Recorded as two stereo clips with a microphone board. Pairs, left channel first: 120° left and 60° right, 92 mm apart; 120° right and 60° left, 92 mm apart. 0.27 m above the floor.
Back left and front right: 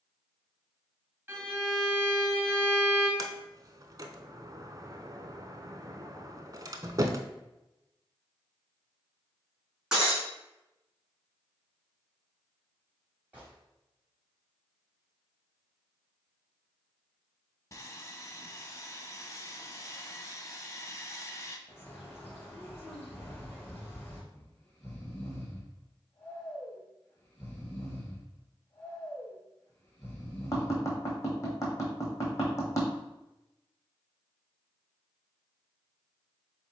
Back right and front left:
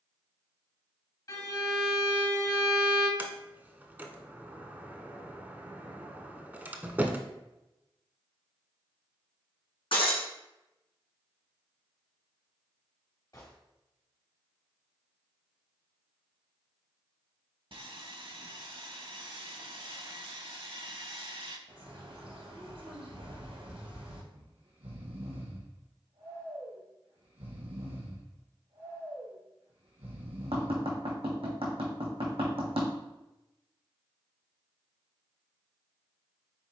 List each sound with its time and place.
1.3 s a violin: 110° right, 1.5 m
3.2 s a sliding door: 10° right, 0.6 m
9.9 s breaking glass: 140° right, 1.9 m
13.3 s a gunshot: 120° right, 1.9 m
17.7 s sawing: 70° left, 0.6 m
21.7 s a bird: 55° left, 1.6 m
24.3 s snoring: 60° left, 2.5 m
30.5 s tapping: 65° left, 2 m